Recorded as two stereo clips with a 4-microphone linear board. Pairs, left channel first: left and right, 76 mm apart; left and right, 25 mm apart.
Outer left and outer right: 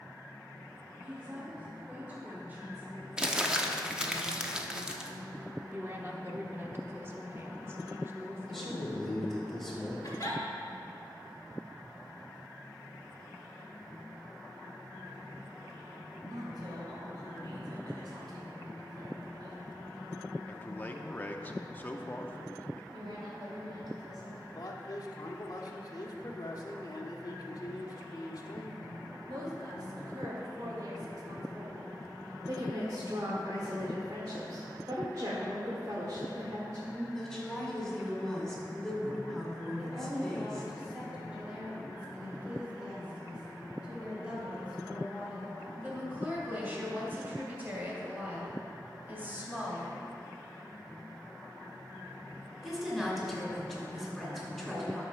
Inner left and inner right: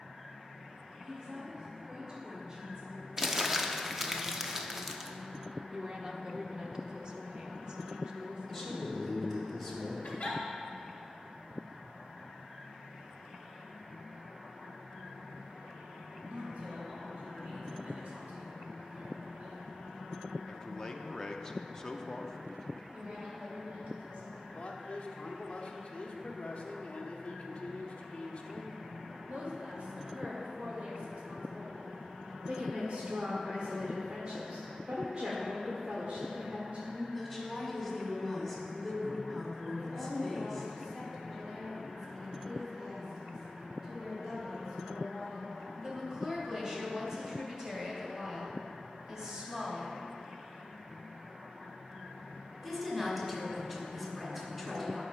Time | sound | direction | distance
1.0 | a woman speaking | 25° right (ahead or behind) | 1.6 m
3.2 | crumpling | 10° right (ahead or behind) | 0.7 m
5.7 | a woman speaking | 30° right (ahead or behind) | 1.0 m
8.5 | a man speaking | centre (ahead or behind) | 2.5 m
10.0 | a giggle | 50° left (ahead or behind) | 3 m
16.2 | a man speaking | 65° right (ahead or behind) | 3 m
20.5 | a man speaking | 25° left (ahead or behind) | 0.6 m
22.9 | a woman speaking | 65° right (ahead or behind) | 3 m
24.5 | a man speaking | 55° left (ahead or behind) | 1.0 m
29.3 | a woman speaking | 60° right (ahead or behind) | 2 m
32.5 | a woman speaking | 55° right (ahead or behind) | 1.3 m
37.1 | a woman speaking | 5° left (ahead or behind) | 2 m
39.8 | a woman speaking | 15° right (ahead or behind) | 3.5 m
45.8 | a woman speaking | 25° right (ahead or behind) | 2.5 m
52.6 | a woman speaking | 5° right (ahead or behind) | 2.5 m